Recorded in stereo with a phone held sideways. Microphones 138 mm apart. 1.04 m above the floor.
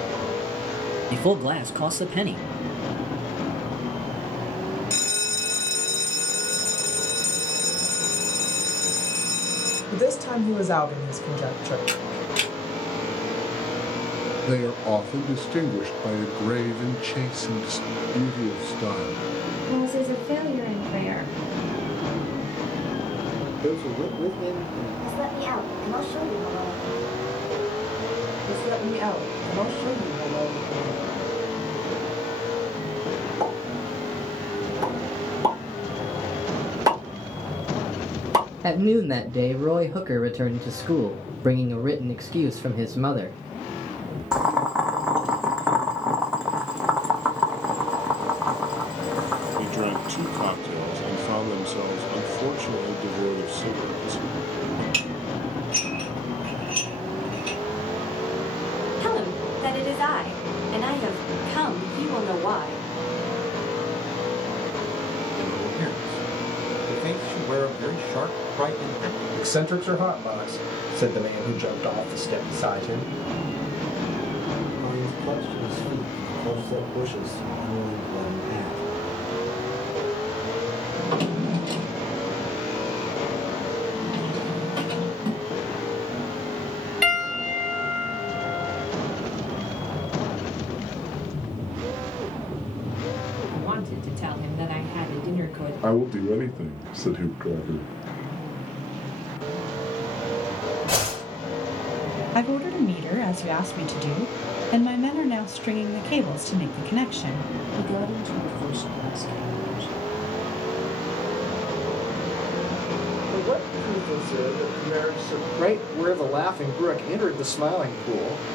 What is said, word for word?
A full glass costs a penny. This time he was out in his conjecture. They are often distinguished by a grave and chastened beauty of style. Moses is a failure in prayer. Those who went with him. Just let me out, and I'll show you how well. Just let me out, and I'll show you how well you can. At noon that day, Roy Hooker returned to school, bringing a written excuse from his mother. They drank two cocktails and found themselves unfortunately devoid of cigarettes. Tell him that it is I, and I have come, he will know why. In her appearance, the things she wear a very sharp, bright, and active. Eccentrics or hotbox, said the man who jumped off the step beside him. Hines clutched at his feet, close up bushes, unwilling to let him pass. I wanted to tell him that I had a dinner coat. I will do anything, said Hoopdriver. I've ordered a meter, as you asked me to do, and my men are now stringing the cables to make the connection. We got into the first class carriage. But what proof is there that the marriage took right where the Laughing Brook entered the Smiling Pool?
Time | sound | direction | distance
1.1 | a man speaking | 70° right (ahead or behind) | 0.5 m
4.9 | a bell | 20° left (ahead or behind) | 0.6 m
9.9 | a woman speaking | 20° left (ahead or behind) | 0.9 m
11.9 | a camera shutter | 70° right (ahead or behind) | 1.4 m
14.5 | a man speaking | 5° left (ahead or behind) | 0.6 m
19.7 | a woman speaking | 75° right (ahead or behind) | 1.9 m
23.6 | a man speaking | 30° right (ahead or behind) | 2.5 m
25.0 | a woman speaking | 20° left (ahead or behind) | 3 m
28.5 | a woman speaking | 10° right (ahead or behind) | 1.8 m
33.4 | a pop | 25° right (ahead or behind) | 1.7 m
38.6 | a man speaking | 25° right (ahead or behind) | 0.6 m
44.3 | boiling | 5° right (ahead or behind) | 0.9 m
49.6 | a man speaking | 55° right (ahead or behind) | 0.5 m
54.9 | dishes clattering | 45° right (ahead or behind) | 2.5 m
59.0 | a woman speaking | 15° left (ahead or behind) | 2.5 m
65.4 | a man speaking | 10° right (ahead or behind) | 1.3 m
69.3 | a man speaking | 35° right (ahead or behind) | 1.0 m
74.8 | a man speaking | 50° right (ahead or behind) | 2.5 m
81.0 | a drawer | 35° right (ahead or behind) | 1.4 m
87.0 | a piano | centre (ahead or behind) | 1.5 m
93.5 | a woman speaking | 70° right (ahead or behind) | 1.4 m
95.8 | a man speaking | 5° right (ahead or behind) | 1.2 m
100.9 | a whoosh | 40° right (ahead or behind) | 2.5 m
102.3 | a woman speaking | 50° left (ahead or behind) | 0.8 m
107.8 | a woman speaking | 75° right (ahead or behind) | 2 m
113.3 | a woman speaking | 30° right (ahead or behind) | 3 m
115.6 | a man speaking | 5° right (ahead or behind) | 1.7 m